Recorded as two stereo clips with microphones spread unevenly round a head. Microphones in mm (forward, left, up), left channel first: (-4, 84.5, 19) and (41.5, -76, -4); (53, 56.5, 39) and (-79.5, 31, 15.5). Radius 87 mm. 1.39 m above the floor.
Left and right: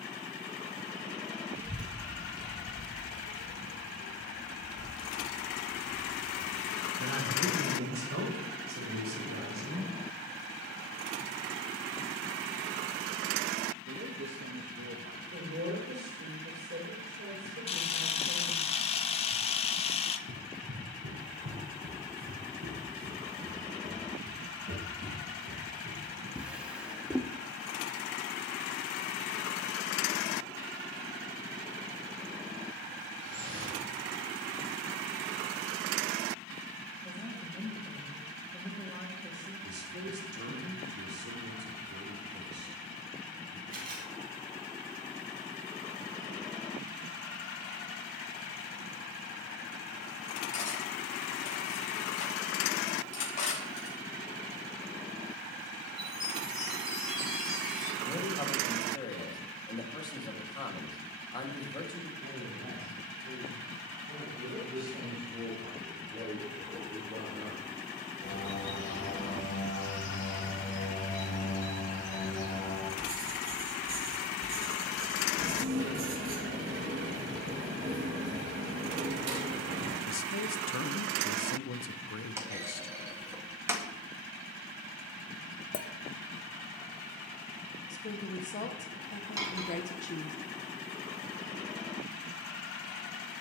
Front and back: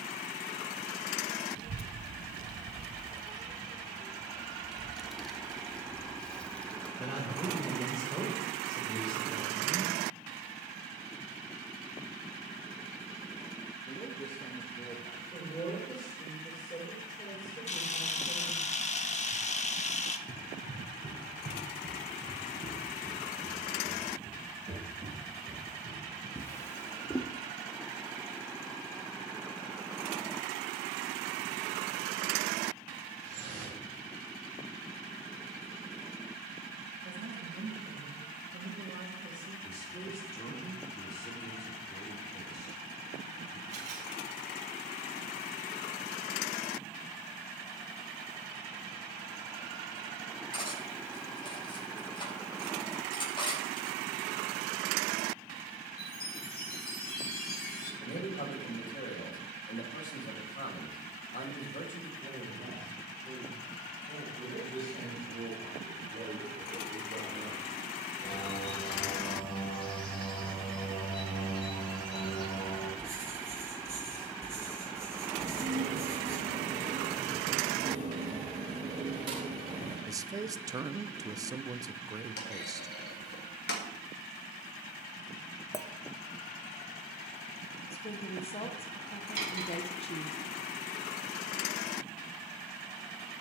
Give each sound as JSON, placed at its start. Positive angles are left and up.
{"t": 1.6, "sound": "a child speaking", "azimuth_deg": -155, "distance_m": 0.7}
{"t": 7.0, "sound": "a man speaking", "azimuth_deg": -80, "distance_m": 4.5}
{"t": 13.9, "sound": "a man speaking", "azimuth_deg": -50, "distance_m": 1.4}
{"t": 15.3, "sound": "a woman speaking", "azimuth_deg": -55, "distance_m": 4.5}
{"t": 17.7, "sound": "a camera shutter", "azimuth_deg": 50, "distance_m": 1.0}
{"t": 20.3, "sound": "running footsteps", "azimuth_deg": -75, "distance_m": 3.0}
{"t": 26.4, "sound": "a drawer", "azimuth_deg": 20, "distance_m": 1.0}
{"t": 33.2, "sound": "dripping", "azimuth_deg": -95, "distance_m": 6.0}
{"t": 37.0, "sound": "a woman speaking", "azimuth_deg": -170, "distance_m": 3.0}
{"t": 39.6, "sound": "a man speaking", "azimuth_deg": -50, "distance_m": 3.0}
{"t": 43.7, "sound": "a camera shutter", "azimuth_deg": -120, "distance_m": 5.0}
{"t": 50.5, "sound": "cutlery clinking", "azimuth_deg": 65, "distance_m": 5.5}
{"t": 56.0, "sound": "a chime", "azimuth_deg": 15, "distance_m": 4.0}
{"t": 58.0, "sound": "a man speaking", "azimuth_deg": 40, "distance_m": 3.0}
{"t": 62.2, "sound": "a man speaking", "azimuth_deg": -90, "distance_m": 8.0}
{"t": 64.4, "sound": "a man speaking", "azimuth_deg": -125, "distance_m": 6.5}
{"t": 68.2, "sound": "a bird", "azimuth_deg": 65, "distance_m": 4.5}
{"t": 73.0, "sound": "writing", "azimuth_deg": -90, "distance_m": 2.5}
{"t": 75.4, "sound": "dishes clattering", "azimuth_deg": -100, "distance_m": 5.0}
{"t": 80.1, "sound": "a man speaking", "azimuth_deg": 125, "distance_m": 0.7}
{"t": 82.4, "sound": "a clunk", "azimuth_deg": 5, "distance_m": 1.8}
{"t": 85.7, "sound": "a clink", "azimuth_deg": 75, "distance_m": 0.8}
{"t": 87.9, "sound": "a woman speaking", "azimuth_deg": 60, "distance_m": 1.1}
{"t": 89.4, "sound": "cutlery clinking", "azimuth_deg": -150, "distance_m": 2.5}